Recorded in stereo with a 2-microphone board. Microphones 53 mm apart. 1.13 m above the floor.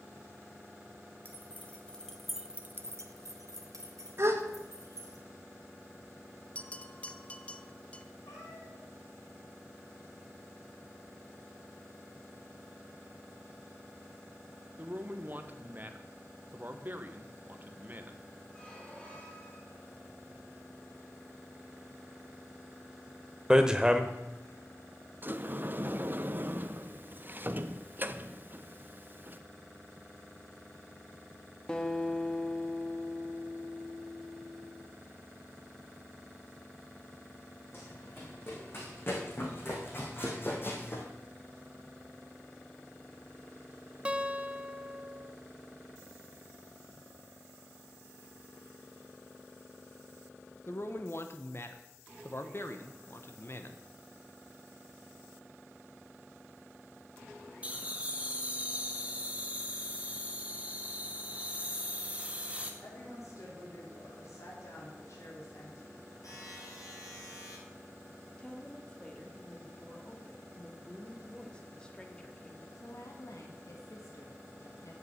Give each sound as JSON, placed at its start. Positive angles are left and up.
{"t": 1.2, "sound": "keys jangling", "side_deg": 35, "distance_m": 1.8}
{"t": 4.2, "sound": "a gasp", "side_deg": -50, "distance_m": 1.2}
{"t": 6.5, "sound": "a bell", "side_deg": 25, "distance_m": 0.6}
{"t": 8.2, "sound": "a cat meowing", "side_deg": 75, "distance_m": 6.0}
{"t": 14.8, "sound": "a man speaking", "side_deg": -35, "distance_m": 1.0}
{"t": 18.5, "sound": "a squeak", "side_deg": 20, "distance_m": 3.0}
{"t": 23.5, "sound": "hammering", "side_deg": -15, "distance_m": 0.9}
{"t": 25.2, "sound": "a sliding door", "side_deg": -35, "distance_m": 0.6}
{"t": 31.7, "sound": "a guitar", "side_deg": 15, "distance_m": 1.2}
{"t": 37.7, "sound": "running footsteps", "side_deg": 45, "distance_m": 4.5}
{"t": 44.0, "sound": "a guitar", "side_deg": -20, "distance_m": 0.7}
{"t": 50.7, "sound": "a man speaking", "side_deg": 50, "distance_m": 0.8}
{"t": 57.6, "sound": "laughter", "side_deg": -25, "distance_m": 1.9}
{"t": 62.8, "sound": "a woman speaking", "side_deg": 65, "distance_m": 3.0}
{"t": 66.2, "sound": "a buzzer", "side_deg": 80, "distance_m": 5.5}
{"t": 68.4, "sound": "a woman speaking", "side_deg": 20, "distance_m": 1.7}
{"t": 72.8, "sound": "a woman speaking", "side_deg": 75, "distance_m": 1.6}